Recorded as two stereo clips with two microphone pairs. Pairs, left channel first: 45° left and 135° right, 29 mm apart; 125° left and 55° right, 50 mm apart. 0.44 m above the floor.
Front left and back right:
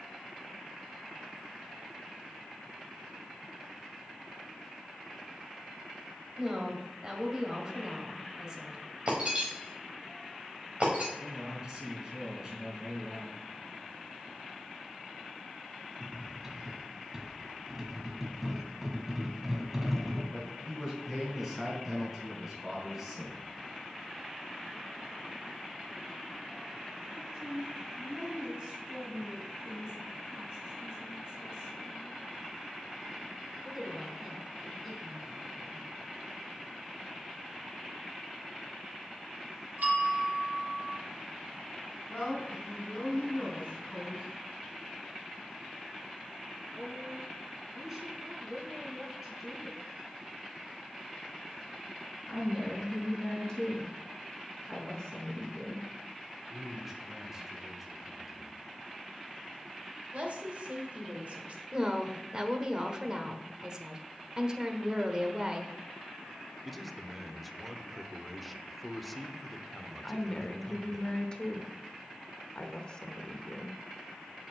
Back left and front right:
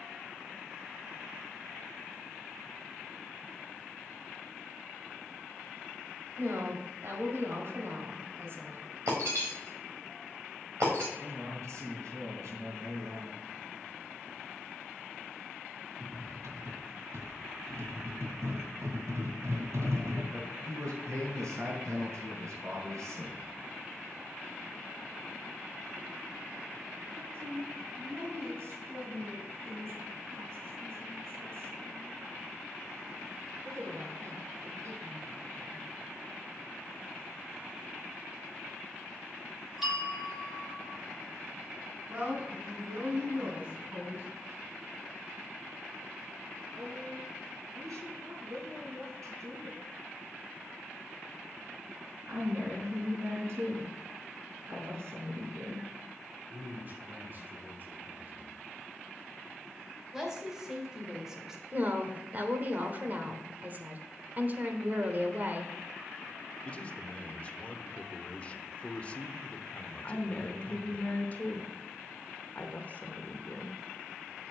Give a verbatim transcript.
No, that will be all for now, I said. Well, we'll have to see the trail. It should have no water. But he was paying the sad penalty of his father's sin. Through many extraordinary things in the past since I'm so small. Forget about him. It, it can never happen again. Well, if you really know, I suppose. I mean, you should have little enough to do with it. I'm very happy there too. I love somebody here. Huge plans for Rachel, Catherine. Leslie's safety racers. No, that will be all for now, I said, and turned wearily away. It is the man's one preparation for receiving the Paramount. I'm married to be there too. I love somebody here.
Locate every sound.
6.4 s a woman speaking: 75° right, 2.5 m
9.1 s breaking glass: 80° right, 4.5 m
11.2 s a man speaking: 70° right, 4 m
16.0 s cutlery clinking: 55° right, 1.7 m
20.3 s a man speaking: 50° right, 5 m
27.1 s a woman speaking: 80° right, 3 m
33.6 s a woman speaking: 45° right, 4.5 m
39.8 s a bell: 135° right, 3.5 m
42.1 s a woman speaking: 5° left, 4.5 m
46.7 s a woman speaking: 60° right, 4.5 m
52.3 s a woman speaking: 20° right, 4.5 m
56.5 s a man speaking: 60° right, 1.7 m
60.1 s a woman speaking: 135° right, 2 m
61.7 s a woman speaking: 85° right, 1.3 m
66.6 s a man speaking: 140° left, 0.8 m
70.0 s a woman speaking: 85° left, 1.1 m